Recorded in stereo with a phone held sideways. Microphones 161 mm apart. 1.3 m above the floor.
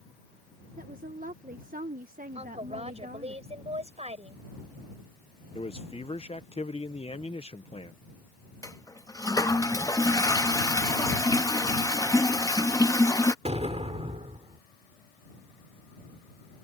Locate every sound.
0.8 s a woman speaking: 60° right (ahead or behind)
2.4 s a woman speaking: 40° right (ahead or behind)
5.5 s a man speaking: 35° left (ahead or behind)
8.6 s a toilet flushing: 20° left (ahead or behind)
13.4 s an explosion: 40° right (ahead or behind)